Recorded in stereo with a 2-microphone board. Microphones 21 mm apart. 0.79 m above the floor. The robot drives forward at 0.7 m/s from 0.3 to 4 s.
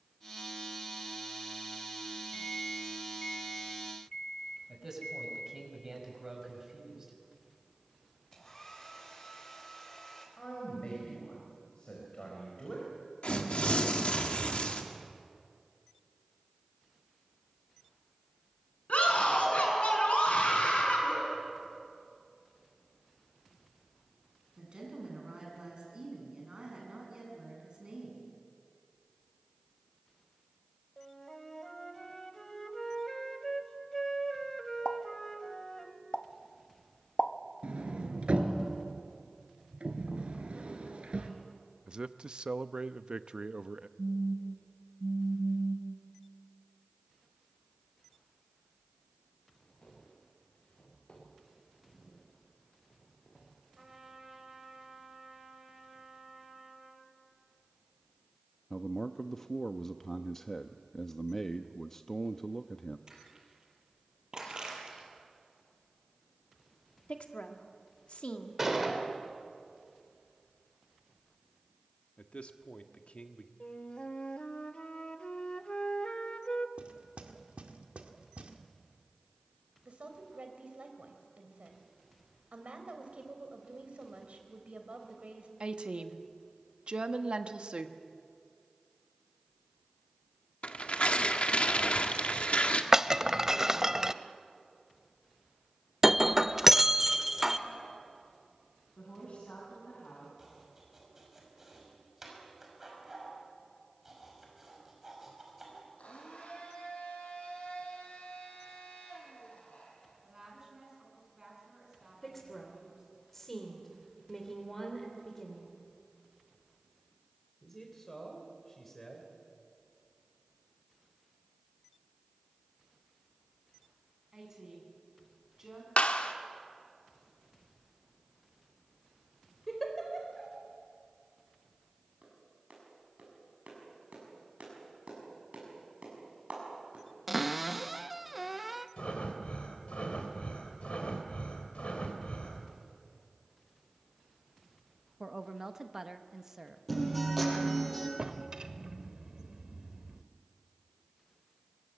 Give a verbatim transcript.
At this point, the king began to grow confused. "I'll make you one," said Dottie. "Do it." A gentleman arrived last evening, and I had not yet learned his name. As if to celebrate a victory over it. Now the mark of the floor was upon his head, as the maid who had stolen to look at him. Sixth row. Scene. At this point, the king began. The Sultan read these likewise and said, "A man that was capable of doing so much would be above the greatest." eighteen. German lentil soup. The horse stopped at the house. The lavishness of this bachelor establishment. Sixth row. Scene. Making one at the beginning. "Is it so?" she said. eighteen. German. Pour over melted butter and serve.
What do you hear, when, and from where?
2.3 s a microwave: 70° left (ahead or behind), 1.3 m; by 5.6 s 40° left (ahead or behind), 1.9 m
4.7 s a man speaking: 25° right (ahead or behind), 6 m
8.3 s a hair dryer: 25° left (ahead or behind), 4.5 m
10.4 s a man speaking: 45° left (ahead or behind), 5 m
13.2 s tearing paper: 65° left (ahead or behind), 2 m
18.9 s a scream: 85° left, 7.5 m
24.6 s a woman speaking: 40° right (ahead or behind), 7 m
31.0 s a flute: 20° left (ahead or behind), 1.6 m
34.9 s a pop: 55° left (ahead or behind), 0.7 m
37.6 s a sliding door: 65° right (ahead or behind), 2.5 m
41.9 s a man speaking: 45° right (ahead or behind), 0.5 m
44.0 s a phone buzzing: 75° right (ahead or behind), 2 m
49.6 s footsteps: 55° left (ahead or behind), 9.5 m; by 53.5 s 35° left (ahead or behind), 7.5 m
53.8 s a trumpet: 20° right (ahead or behind), 4 m
58.7 s a man speaking: 20° left (ahead or behind), 0.6 m
63.1 s crushing: 35° right (ahead or behind), 6 m
67.1 s a woman speaking: 65° left (ahead or behind), 1.8 m
68.6 s a gunshot: 15° right (ahead or behind), 3 m
72.2 s a man speaking: 65° left (ahead or behind), 1.3 m
73.6 s a flute: 50° left (ahead or behind), 0.9 m
76.8 s knocking: 70° right (ahead or behind), 1.8 m
79.8 s a woman speaking: 75° right (ahead or behind), 3.5 m
85.6 s a woman speaking: 55° right (ahead or behind), 1.2 m
90.6 s tearing paper: 70° left (ahead or behind), 1.4 m
92.9 s breaking glass: 25° right (ahead or behind), 0.6 m
96.0 s breaking glass: 15° right (ahead or behind), 0.8 m
99.0 s a woman speaking: 65° left (ahead or behind), 7 m
100.4 s chopping: 15° right (ahead or behind), 5.5 m
106.0 s a blender: 80° left, 5.5 m
110.2 s a woman speaking: 25° right (ahead or behind), 8 m
112.2 s a woman speaking: 15° left (ahead or behind), 3 m
117.6 s a man speaking: 15° left (ahead or behind), 3 m
124.3 s a woman speaking: 25° right (ahead or behind), 6 m
126.0 s a clap: 80° left, 1.2 m
129.7 s a giggle: 5° left (ahead or behind), 4 m
132.2 s a clap: 85° right, 6.5 m
137.3 s a cupboard door: 5° right (ahead or behind), 0.8 m
139.0 s breathing: 70° left (ahead or behind), 3 m
145.2 s a woman speaking: 25° right (ahead or behind), 0.9 m
146.9 s a guitar: 5° left (ahead or behind), 6.5 m
148.2 s a drawer: 40° right (ahead or behind), 1.2 m